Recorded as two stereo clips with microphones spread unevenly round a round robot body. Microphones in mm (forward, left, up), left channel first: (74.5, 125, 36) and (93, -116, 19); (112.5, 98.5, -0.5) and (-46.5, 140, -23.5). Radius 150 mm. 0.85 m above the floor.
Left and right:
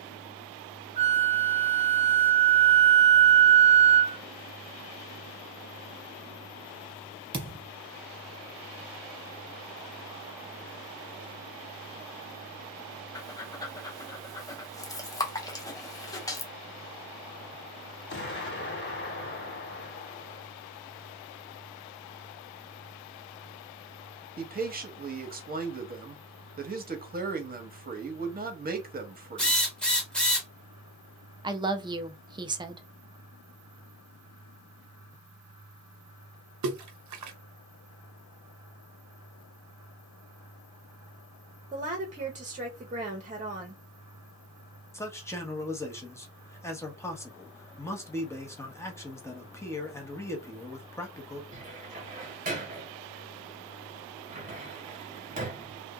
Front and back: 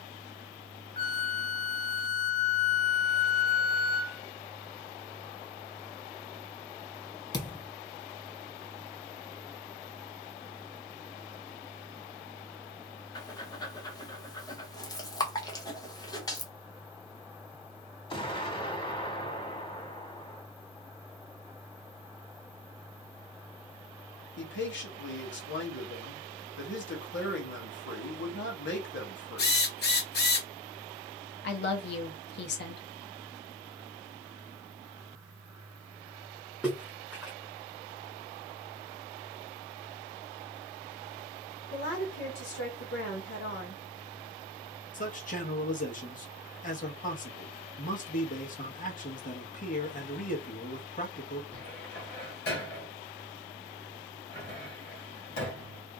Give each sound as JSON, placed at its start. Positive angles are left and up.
{"t": 1.0, "sound": "a flute", "azimuth_deg": 40, "distance_m": 1.2}
{"t": 7.3, "sound": "a thud", "azimuth_deg": -30, "distance_m": 0.8}
{"t": 13.2, "sound": "breathing", "azimuth_deg": 30, "distance_m": 0.8}
{"t": 18.1, "sound": "an explosion", "azimuth_deg": 45, "distance_m": 1.5}
{"t": 24.4, "sound": "a man speaking", "azimuth_deg": -35, "distance_m": 1.2}
{"t": 29.4, "sound": "a drill", "azimuth_deg": 5, "distance_m": 1.4}
{"t": 31.4, "sound": "a woman speaking", "azimuth_deg": -15, "distance_m": 0.6}
{"t": 36.6, "sound": "a splash", "azimuth_deg": -105, "distance_m": 0.7}
{"t": 41.7, "sound": "a woman speaking", "azimuth_deg": -35, "distance_m": 1.0}
{"t": 44.9, "sound": "a man speaking", "azimuth_deg": 15, "distance_m": 1.2}
{"t": 51.5, "sound": "a cupboard door", "azimuth_deg": -35, "distance_m": 1.4}